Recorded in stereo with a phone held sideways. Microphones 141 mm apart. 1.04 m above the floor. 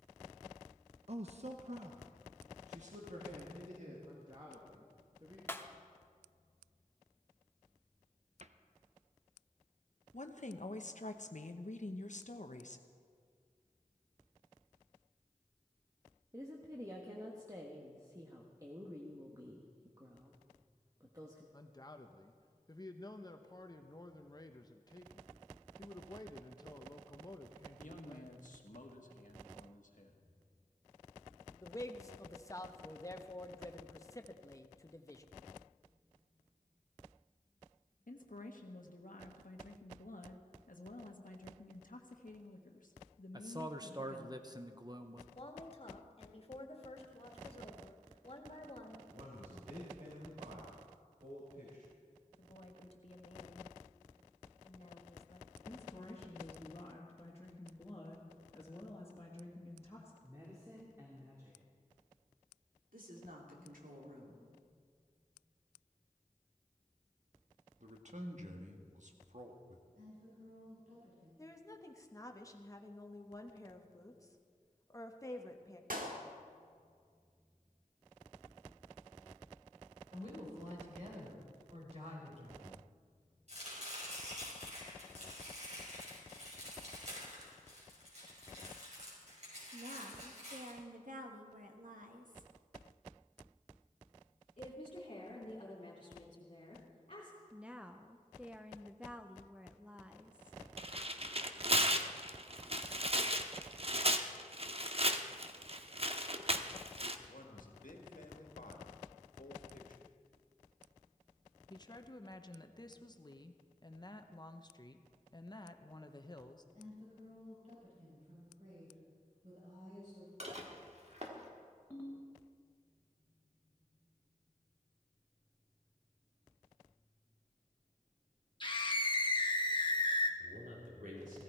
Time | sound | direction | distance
1.1 | a man speaking | 45° right (ahead or behind) | 0.6 m
4.1 | a man speaking | 30° right (ahead or behind) | 1.9 m
5.5 | breaking glass | 15° left (ahead or behind) | 0.8 m
8.4 | a cupboard door | 55° right (ahead or behind) | 0.6 m
10.1 | a woman speaking | 60° left (ahead or behind) | 0.8 m
16.3 | a woman speaking | 25° right (ahead or behind) | 1.1 m
21.5 | a man speaking | 30° left (ahead or behind) | 0.7 m
27.8 | a man speaking | 65° left (ahead or behind) | 1.6 m
31.6 | a man speaking | 20° left (ahead or behind) | 0.8 m
38.1 | a woman speaking | 70° left (ahead or behind) | 1.1 m
43.3 | a man speaking | 30° right (ahead or behind) | 0.9 m
45.4 | a woman speaking | 45° left (ahead or behind) | 1.8 m
49.1 | a man speaking | 55° right (ahead or behind) | 4 m
52.4 | a woman speaking | 45° left (ahead or behind) | 1.3 m
55.6 | a woman speaking | 20° left (ahead or behind) | 1.8 m
60.2 | a man speaking | 25° right (ahead or behind) | 2 m
62.9 | a woman speaking | 75° right (ahead or behind) | 2.5 m
67.8 | a man speaking | 60° right (ahead or behind) | 1.5 m
70.0 | a woman speaking | 70° right (ahead or behind) | 6 m
71.4 | a woman speaking | 25° left (ahead or behind) | 1.2 m
75.9 | a clap | 75° right (ahead or behind) | 1.7 m
80.1 | a woman speaking | 50° right (ahead or behind) | 4 m
83.5 | chopping | 50° right (ahead or behind) | 5.5 m
89.7 | a woman speaking | 70° right (ahead or behind) | 1.5 m
94.6 | a woman speaking | 50° left (ahead or behind) | 3 m
97.5 | a woman speaking | 10° right (ahead or behind) | 0.6 m
100.8 | tearing paper | 45° right (ahead or behind) | 0.8 m
107.3 | a man speaking | 70° left (ahead or behind) | 1.7 m
111.7 | a woman speaking | 30° left (ahead or behind) | 0.8 m
116.7 | a woman speaking | 60° right (ahead or behind) | 7 m
120.4 | dishes clattering | 50° right (ahead or behind) | 1.6 m
121.9 | a ringtone | 15° left (ahead or behind) | 2 m
128.6 | a scream | 35° left (ahead or behind) | 1.5 m
130.4 | a man speaking | 70° right (ahead or behind) | 3.5 m